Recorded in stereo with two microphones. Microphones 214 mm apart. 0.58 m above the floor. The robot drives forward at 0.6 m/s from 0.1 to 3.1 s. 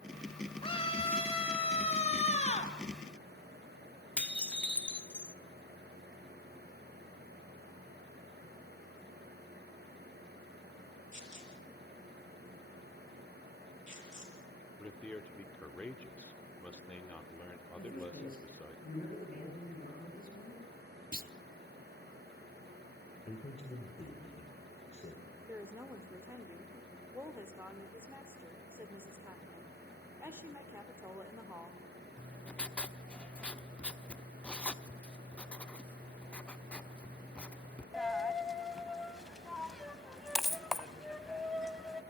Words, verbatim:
But if they are to be courageous, must they not learn other lessons besides? There is no one to attend you. Wolf has gone with his master, said Missus Cottonwood, as she met Capitola in the hall.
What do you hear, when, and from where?
0.6 s a scream: 25° left (ahead or behind), 4.5 m; by 2.8 s 35° left (ahead or behind), 3.5 m
4.2 s dishes clattering: 5° left (ahead or behind), 0.7 m
11.1 s tearing paper: 35° right (ahead or behind), 7 m
14.8 s a man speaking: 5° left (ahead or behind), 1.2 m
17.8 s a man speaking: 40° left (ahead or behind), 6.5 m
21.1 s a clunk: 45° right (ahead or behind), 0.7 m
23.3 s a man speaking: 30° left (ahead or behind), 2.5 m
25.5 s a woman speaking: 10° right (ahead or behind), 1.9 m
32.2 s writing: 5° left (ahead or behind), 0.8 m
37.9 s a dropped coin: centre (ahead or behind), 1.0 m